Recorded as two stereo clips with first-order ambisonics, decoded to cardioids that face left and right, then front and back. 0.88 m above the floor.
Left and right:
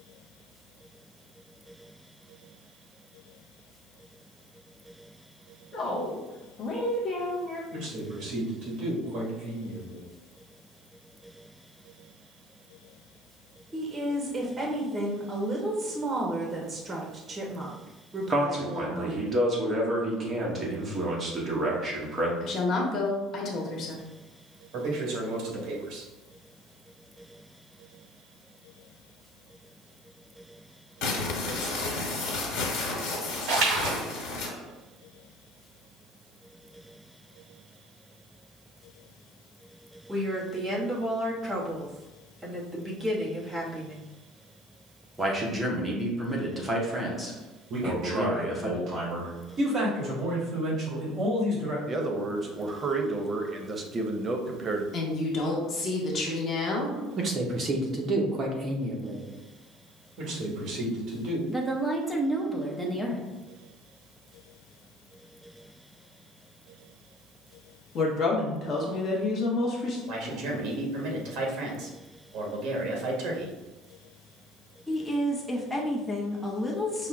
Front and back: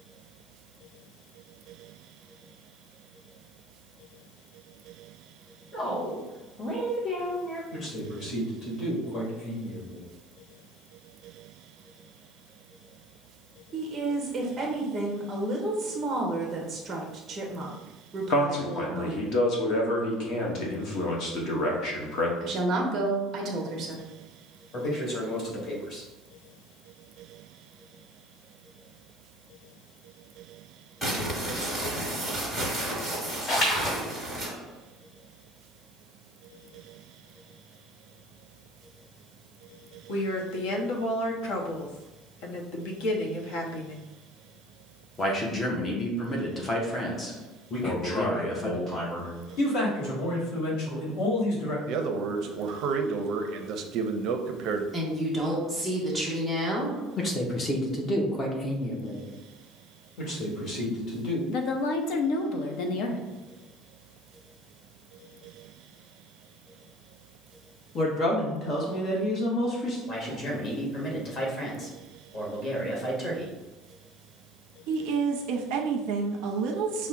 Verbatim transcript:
No, lay down there. Which they proceeded to do quite amiably. He is, if anything, a little smaller than Striped Chipmunk. Consequently, he does whatever he can to influence the direction present. She'll not go, I told her so. Our pictures are in most of the papers. We are at the end of all our troubles, and at the beginning of happiness. Why should Germany be permitted to fight France? We can try a full-timer. Few factors are more influential in all these directions. The other words were hurried over and thus given no comparative. And you don't see the tree now? Which they proceeded to do quite amiably. Which they proceeded to do. That the lights are nobler than the earth. Lord Browning tells me that he is almost recent. Why should Germany be permitted to fight France? Or Bulgaria fight Turkey? He is, if anything, a little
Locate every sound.
5.7 s a woman speaking: 55° left, 0.9 m
7.7 s a man speaking: 50° right, 1.8 m
13.7 s a woman speaking: 145° right, 0.6 m
18.3 s a man speaking: 20° right, 1.1 m
22.4 s a woman speaking: 135° left, 0.9 m
24.7 s a man speaking: 50° right, 1.6 m
31.0 s crumpling: 80° left, 1.5 m
33.5 s a splash: 60° right, 2.0 m
40.1 s a woman speaking: 5° right, 0.9 m
45.2 s a man speaking: 25° right, 0.7 m
47.7 s a man speaking: 60° right, 1.1 m
49.6 s a man speaking: 20° right, 1.8 m
51.9 s a man speaking: 155° right, 0.5 m
54.9 s a woman speaking: 95° left, 0.9 m
57.2 s a man speaking: 50° right, 0.7 m
60.2 s a man speaking: 45° right, 1.4 m
61.5 s a woman speaking: straight ahead, 0.6 m
68.0 s a woman speaking: 50° left, 0.8 m
70.1 s a man speaking: 55° right, 1.3 m
74.9 s a woman speaking: 175° left, 0.7 m